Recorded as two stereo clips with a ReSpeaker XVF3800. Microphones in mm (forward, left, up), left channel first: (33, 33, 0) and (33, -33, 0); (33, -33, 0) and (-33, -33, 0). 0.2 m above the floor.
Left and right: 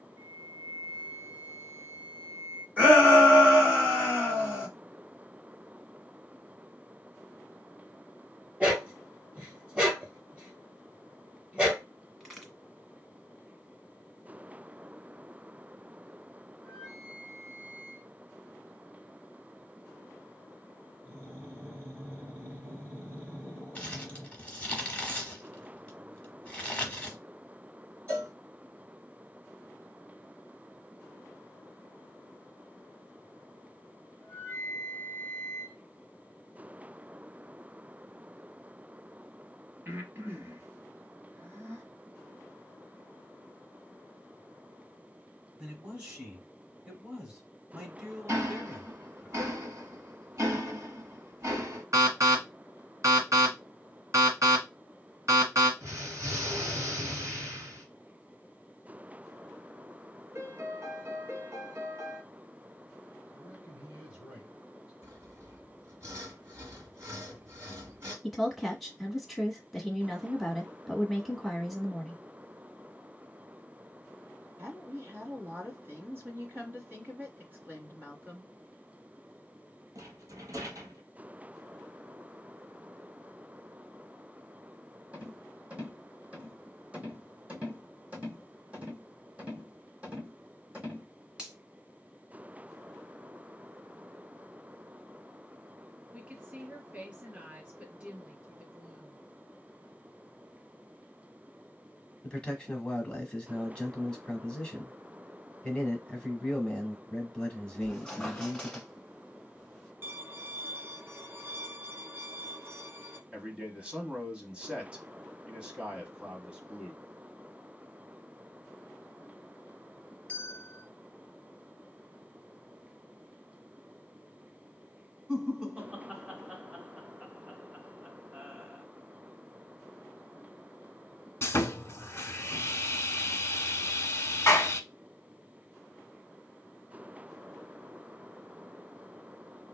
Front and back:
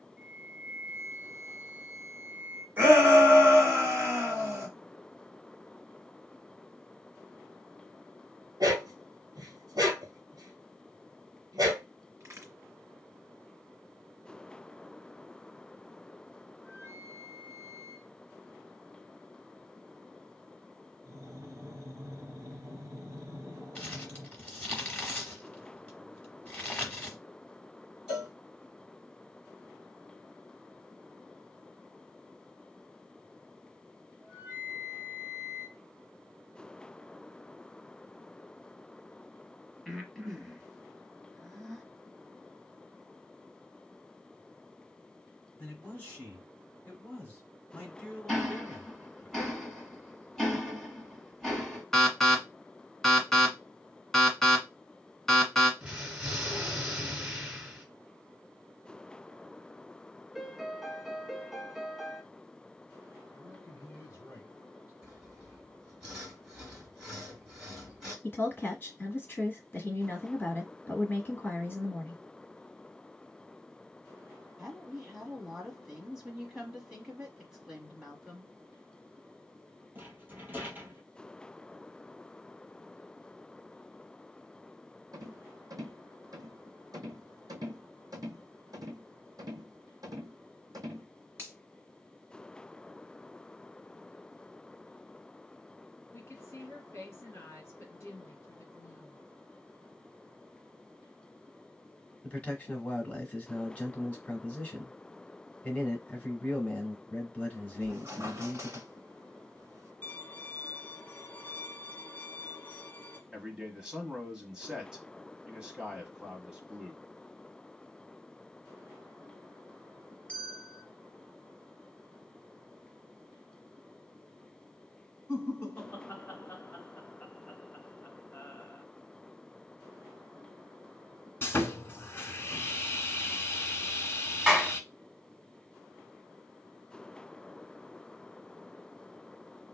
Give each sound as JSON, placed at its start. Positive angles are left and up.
{"t": 0.2, "sound": "a flute", "azimuth_deg": -110, "distance_m": 2.0}
{"t": 2.8, "sound": "a shout", "azimuth_deg": -135, "distance_m": 1.9}
{"t": 8.6, "sound": "a dog barking", "azimuth_deg": -160, "distance_m": 1.5}
{"t": 12.2, "sound": "a crack", "azimuth_deg": -175, "distance_m": 1.5}
{"t": 16.6, "sound": "a flute", "azimuth_deg": -30, "distance_m": 1.7}
{"t": 21.1, "sound": "breathing", "azimuth_deg": -145, "distance_m": 1.6}
{"t": 23.8, "sound": "crumpling", "azimuth_deg": 45, "distance_m": 1.1}
{"t": 28.1, "sound": "a cowbell", "azimuth_deg": -100, "distance_m": 2.0}
{"t": 34.2, "sound": "a flute", "azimuth_deg": 140, "distance_m": 1.0}
{"t": 39.9, "sound": "breathing", "azimuth_deg": -80, "distance_m": 1.0}
{"t": 45.6, "sound": "a man speaking", "azimuth_deg": -35, "distance_m": 1.6}
{"t": 48.3, "sound": "ticking", "azimuth_deg": -85, "distance_m": 1.6}
{"t": 51.9, "sound": "an alarm", "azimuth_deg": -85, "distance_m": 1.5}
{"t": 55.8, "sound": "an explosion", "azimuth_deg": -110, "distance_m": 1.9}
{"t": 60.4, "sound": "a piano", "azimuth_deg": -95, "distance_m": 0.8}
{"t": 63.3, "sound": "a man speaking", "azimuth_deg": -30, "distance_m": 1.8}
{"t": 65.0, "sound": "sawing", "azimuth_deg": -105, "distance_m": 2.0}
{"t": 68.2, "sound": "a woman speaking", "azimuth_deg": -5, "distance_m": 1.4}
{"t": 74.6, "sound": "a woman speaking", "azimuth_deg": -105, "distance_m": 1.4}
{"t": 80.0, "sound": "a rattle", "azimuth_deg": -115, "distance_m": 0.9}
{"t": 85.1, "sound": "a rattle", "azimuth_deg": -160, "distance_m": 1.3}
{"t": 91.4, "sound": "a finger snap", "azimuth_deg": -160, "distance_m": 1.6}
{"t": 96.1, "sound": "a woman speaking", "azimuth_deg": -25, "distance_m": 1.8}
{"t": 102.2, "sound": "a man speaking", "azimuth_deg": 30, "distance_m": 1.3}
{"t": 107.8, "sound": "a squeak", "azimuth_deg": 170, "distance_m": 1.2}
{"t": 110.0, "sound": "a violin", "azimuth_deg": -55, "distance_m": 1.0}
{"t": 113.3, "sound": "a man speaking", "azimuth_deg": -125, "distance_m": 1.0}
{"t": 120.3, "sound": "a bell", "azimuth_deg": 50, "distance_m": 0.9}
{"t": 125.3, "sound": "laughter", "azimuth_deg": -40, "distance_m": 1.7}
{"t": 131.4, "sound": "sawing", "azimuth_deg": 50, "distance_m": 0.6}
{"t": 134.5, "sound": "a clap", "azimuth_deg": 95, "distance_m": 1.1}